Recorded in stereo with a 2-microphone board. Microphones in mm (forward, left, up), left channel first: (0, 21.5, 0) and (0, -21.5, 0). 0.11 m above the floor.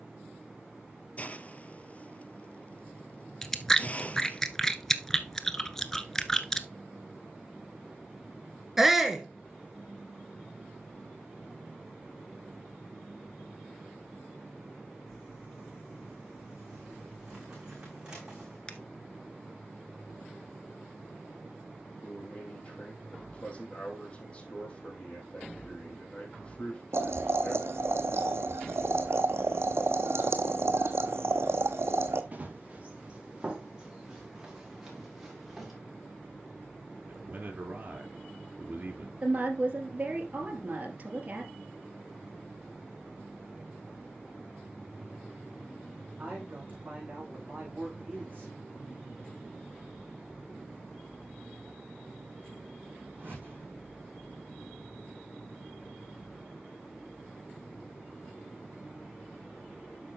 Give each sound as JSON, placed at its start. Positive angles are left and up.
{"t": 1.2, "sound": "a hiss", "side_deg": 35, "distance_m": 0.6}
{"t": 3.4, "sound": "chewing", "side_deg": 10, "distance_m": 0.7}
{"t": 8.8, "sound": "a shout", "side_deg": -5, "distance_m": 1.3}
{"t": 15.1, "sound": "crumpling", "side_deg": -20, "distance_m": 7.0}
{"t": 18.7, "sound": "a finger snap", "side_deg": 20, "distance_m": 1.1}
{"t": 22.0, "sound": "a man speaking", "side_deg": 25, "distance_m": 3.5}
{"t": 26.9, "sound": "boiling", "side_deg": -80, "distance_m": 1.0}
{"t": 32.3, "sound": "running footsteps", "side_deg": -40, "distance_m": 2.0}
{"t": 37.1, "sound": "a man speaking", "side_deg": -40, "distance_m": 1.4}
{"t": 39.2, "sound": "a woman speaking", "side_deg": -35, "distance_m": 2.5}
{"t": 46.2, "sound": "a man speaking", "side_deg": -40, "distance_m": 6.5}
{"t": 53.1, "sound": "a whoosh", "side_deg": -50, "distance_m": 7.5}